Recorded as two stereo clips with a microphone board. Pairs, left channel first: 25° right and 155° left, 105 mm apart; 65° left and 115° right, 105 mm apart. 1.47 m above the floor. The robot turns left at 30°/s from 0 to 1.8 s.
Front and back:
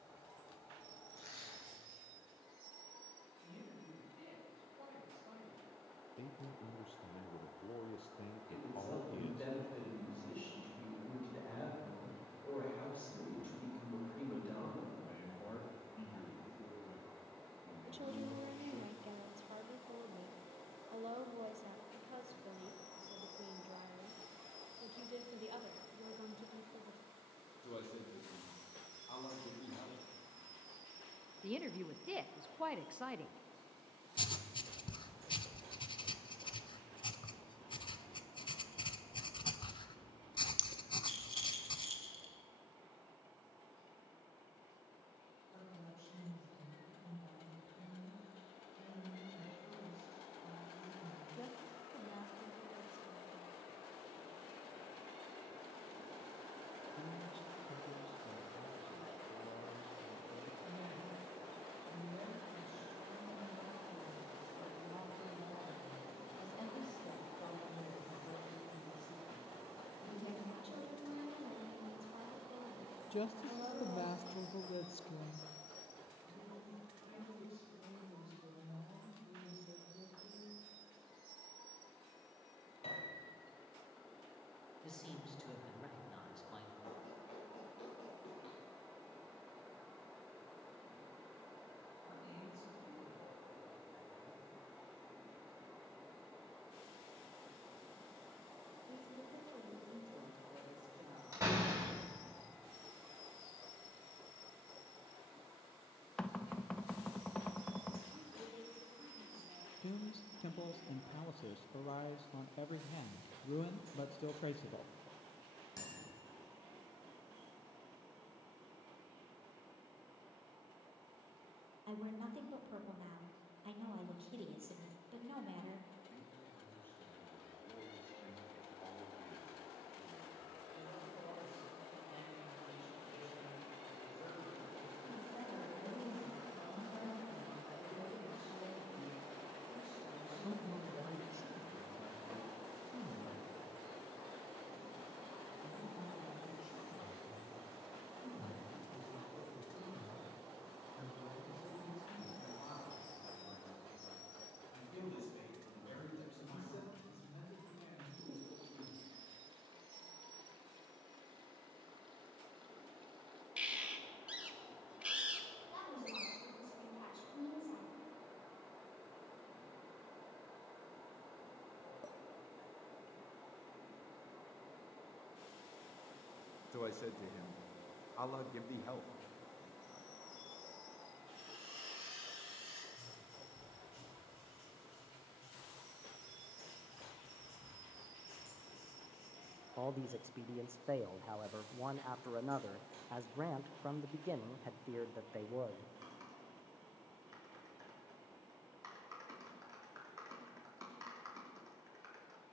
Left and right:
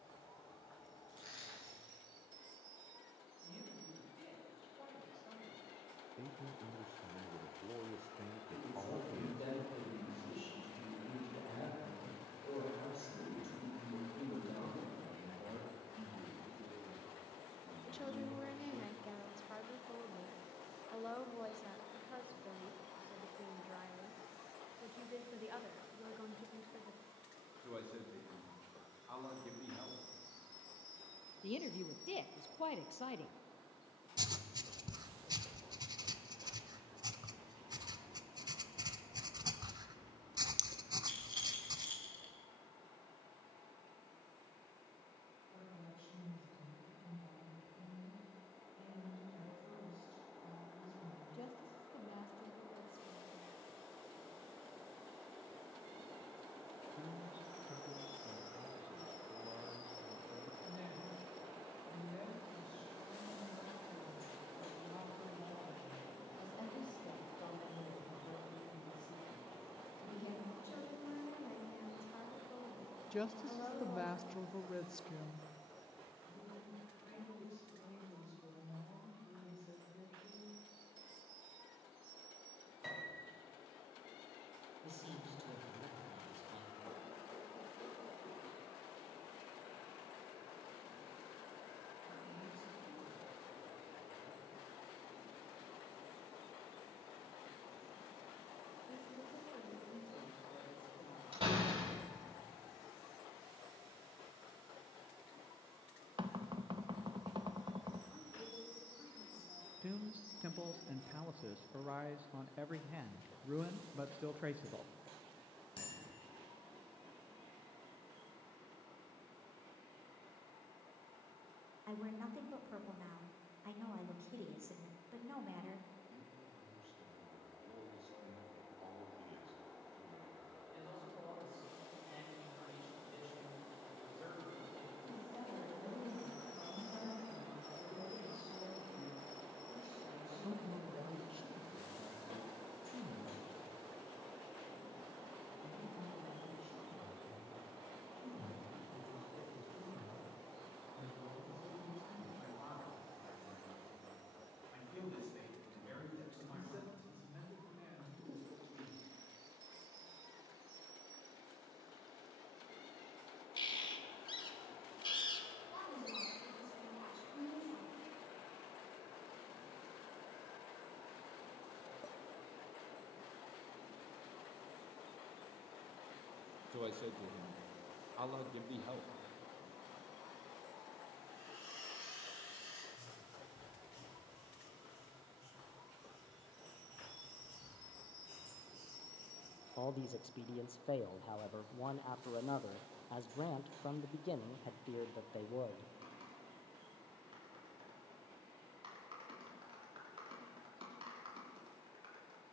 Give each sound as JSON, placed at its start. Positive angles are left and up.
{"t": 1.1, "sound": "crushing", "azimuth_deg": 35, "distance_m": 9.5}
{"t": 3.4, "sound": "a woman speaking", "azimuth_deg": 155, "distance_m": 7.0}
{"t": 6.2, "sound": "a man speaking", "azimuth_deg": -45, "distance_m": 0.6}
{"t": 8.5, "sound": "a woman speaking", "azimuth_deg": 50, "distance_m": 6.5}
{"t": 15.0, "sound": "a man speaking", "azimuth_deg": -90, "distance_m": 2.5}
{"t": 17.9, "sound": "a woman speaking", "azimuth_deg": 155, "distance_m": 1.1}
{"t": 21.9, "sound": "a woman speaking", "azimuth_deg": 175, "distance_m": 1.3}
{"t": 27.6, "sound": "a man speaking", "azimuth_deg": -35, "distance_m": 3.0}
{"t": 31.4, "sound": "a woman speaking", "azimuth_deg": 80, "distance_m": 0.5}
{"t": 34.2, "sound": "writing", "azimuth_deg": -60, "distance_m": 0.6}
{"t": 41.1, "sound": "a rattle", "azimuth_deg": 145, "distance_m": 1.8}
{"t": 45.5, "sound": "a woman speaking", "azimuth_deg": 35, "distance_m": 9.5}
{"t": 51.3, "sound": "a woman speaking", "azimuth_deg": 45, "distance_m": 1.7}
{"t": 56.9, "sound": "a man speaking", "azimuth_deg": -35, "distance_m": 1.2}
{"t": 60.6, "sound": "a woman speaking", "azimuth_deg": 150, "distance_m": 7.5}
{"t": 66.4, "sound": "a woman speaking", "azimuth_deg": 25, "distance_m": 3.0}
{"t": 70.6, "sound": "a woman speaking", "azimuth_deg": 135, "distance_m": 3.0}
{"t": 73.1, "sound": "a woman speaking", "azimuth_deg": -15, "distance_m": 0.6}
{"t": 76.2, "sound": "a woman speaking", "azimuth_deg": 145, "distance_m": 5.5}
{"t": 82.8, "sound": "a piano", "azimuth_deg": -25, "distance_m": 4.0}
{"t": 84.8, "sound": "a man speaking", "azimuth_deg": -105, "distance_m": 2.5}
{"t": 86.8, "sound": "running footsteps", "azimuth_deg": 5, "distance_m": 7.5}
{"t": 92.0, "sound": "a man speaking", "azimuth_deg": 30, "distance_m": 9.5}
{"t": 98.9, "sound": "a woman speaking", "azimuth_deg": 110, "distance_m": 3.0}
{"t": 101.3, "sound": "a door slam", "azimuth_deg": -145, "distance_m": 5.5}
{"t": 106.2, "sound": "knocking", "azimuth_deg": -105, "distance_m": 0.9}
{"t": 108.1, "sound": "a woman speaking", "azimuth_deg": -175, "distance_m": 4.5}
{"t": 109.8, "sound": "a man speaking", "azimuth_deg": -35, "distance_m": 0.6}
{"t": 115.8, "sound": "a bicycle bell", "azimuth_deg": 30, "distance_m": 6.0}
{"t": 121.9, "sound": "a woman speaking", "azimuth_deg": -175, "distance_m": 1.9}
{"t": 126.1, "sound": "a man speaking", "azimuth_deg": -95, "distance_m": 3.0}
{"t": 130.7, "sound": "a man speaking", "azimuth_deg": -5, "distance_m": 8.5}
{"t": 135.1, "sound": "a woman speaking", "azimuth_deg": 15, "distance_m": 4.5}
{"t": 140.3, "sound": "a man speaking", "azimuth_deg": -140, "distance_m": 1.8}
{"t": 142.3, "sound": "a snare drum", "azimuth_deg": -135, "distance_m": 4.5}
{"t": 145.6, "sound": "a man speaking", "azimuth_deg": -120, "distance_m": 4.5}
{"t": 152.4, "sound": "a man speaking", "azimuth_deg": -5, "distance_m": 7.0}
{"t": 156.4, "sound": "a man speaking", "azimuth_deg": -40, "distance_m": 4.5}
{"t": 158.1, "sound": "a toilet flushing", "azimuth_deg": -165, "distance_m": 1.4}
{"t": 163.6, "sound": "a bird", "azimuth_deg": 80, "distance_m": 1.3}
{"t": 165.7, "sound": "a woman speaking", "azimuth_deg": 25, "distance_m": 6.5}
{"t": 172.0, "sound": "a clink", "azimuth_deg": 120, "distance_m": 1.2}
{"t": 176.7, "sound": "a man speaking", "azimuth_deg": -85, "distance_m": 1.0}
{"t": 181.3, "sound": "cutlery clinking", "azimuth_deg": 135, "distance_m": 4.5}
{"t": 182.9, "sound": "writing", "azimuth_deg": 5, "distance_m": 9.0}
{"t": 189.8, "sound": "a man speaking", "azimuth_deg": 90, "distance_m": 0.5}
{"t": 196.0, "sound": "typing on a keyboard", "azimuth_deg": -145, "distance_m": 3.0}